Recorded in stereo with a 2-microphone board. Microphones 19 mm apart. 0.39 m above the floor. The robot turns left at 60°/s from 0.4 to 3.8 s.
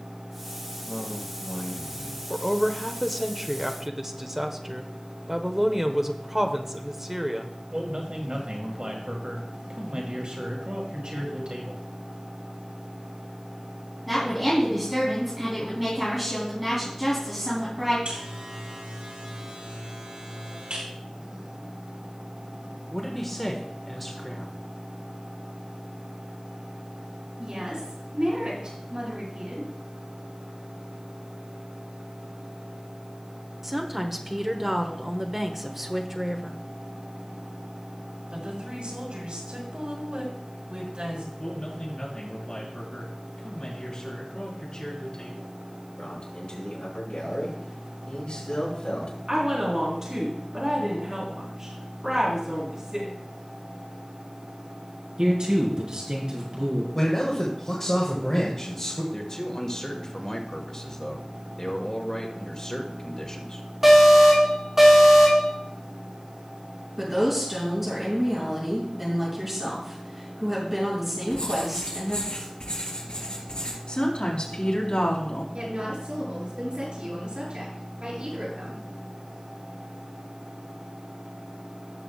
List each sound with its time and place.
0.8 s a man speaking: 115° left, 2.5 m; by 2.2 s 35° left, 2.5 m
2.3 s a woman speaking: 55° left, 1.0 m; by 7.6 s 35° right, 1.0 m
7.7 s a man speaking: 55° right (ahead or behind), 2 m
14.1 s a woman speaking: 5° right (ahead or behind), 3 m
18.1 s a buzzer: 80° right, 5.5 m
22.9 s a man speaking: 10° left (ahead or behind), 1.5 m
27.4 s a woman speaking: 55° right (ahead or behind), 7 m
33.6 s a woman speaking: 10° right (ahead or behind), 1.1 m
38.3 s a woman speaking: 75° right (ahead or behind), 4.5 m
41.4 s a man speaking: 45° left (ahead or behind), 5 m
46.0 s a man speaking: 60° left (ahead or behind), 5.5 m
49.3 s a woman speaking: 35° right (ahead or behind), 4.5 m
55.2 s a man speaking: 50° right (ahead or behind), 4 m
57.0 s a man speaking: 25° left (ahead or behind), 2.0 m
59.1 s a man speaking: 40° left (ahead or behind), 1.7 m
63.8 s an alarm: 20° right (ahead or behind), 4.5 m
67.0 s a woman speaking: 15° right (ahead or behind), 5 m
71.3 s writing: 60° left (ahead or behind), 5 m
73.9 s a woman speaking: 70° left (ahead or behind), 3.5 m
75.5 s a woman speaking: 75° right (ahead or behind), 6 m